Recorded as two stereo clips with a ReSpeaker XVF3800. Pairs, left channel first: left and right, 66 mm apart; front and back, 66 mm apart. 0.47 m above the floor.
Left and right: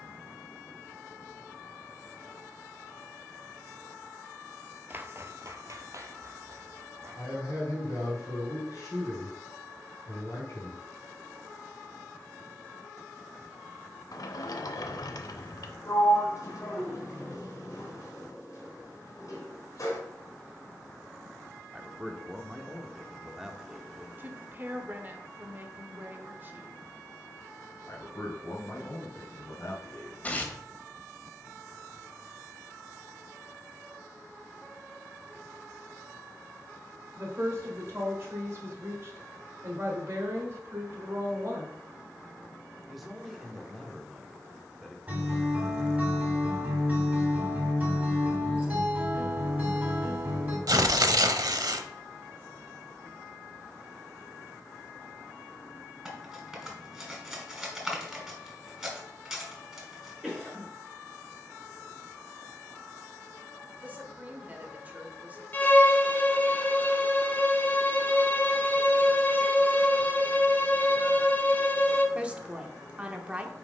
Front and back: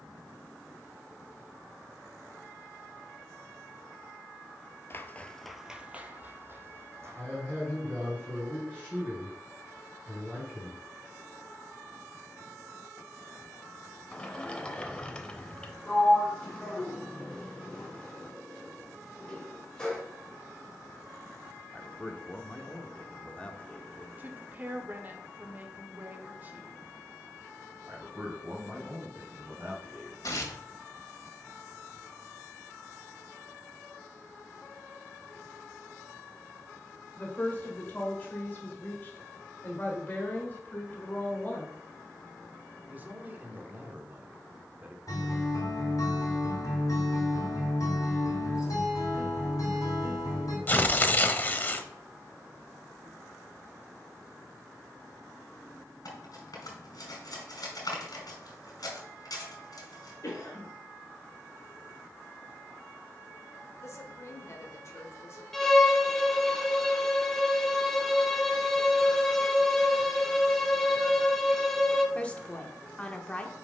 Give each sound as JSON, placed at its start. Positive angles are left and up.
{"t": 4.9, "sound": "footsteps", "azimuth_deg": -40, "distance_m": 0.6}
{"t": 7.2, "sound": "a man speaking", "azimuth_deg": 120, "distance_m": 3.0}
{"t": 14.1, "sound": "a sliding door", "azimuth_deg": 70, "distance_m": 0.6}
{"t": 15.9, "sound": "a sliding door", "azimuth_deg": 75, "distance_m": 2.5}
{"t": 21.7, "sound": "a man speaking", "azimuth_deg": -25, "distance_m": 0.7}
{"t": 24.2, "sound": "a woman speaking", "azimuth_deg": -135, "distance_m": 0.9}
{"t": 27.9, "sound": "a man speaking", "azimuth_deg": 125, "distance_m": 2.0}
{"t": 30.2, "sound": "tearing paper", "azimuth_deg": 25, "distance_m": 1.3}
{"t": 37.2, "sound": "a woman speaking", "azimuth_deg": -55, "distance_m": 1.9}
{"t": 42.9, "sound": "a man speaking", "azimuth_deg": 180, "distance_m": 1.1}
{"t": 45.1, "sound": "a guitar", "azimuth_deg": -25, "distance_m": 3.0}
{"t": 50.7, "sound": "tearing paper", "azimuth_deg": -65, "distance_m": 0.5}
{"t": 56.0, "sound": "cutlery clinking", "azimuth_deg": -10, "distance_m": 2.5}
{"t": 60.2, "sound": "a cough", "azimuth_deg": -15, "distance_m": 1.7}
{"t": 63.8, "sound": "a woman speaking", "azimuth_deg": -30, "distance_m": 1.1}
{"t": 65.5, "sound": "a violin", "azimuth_deg": 80, "distance_m": 0.8}
{"t": 72.2, "sound": "a woman speaking", "azimuth_deg": -45, "distance_m": 0.8}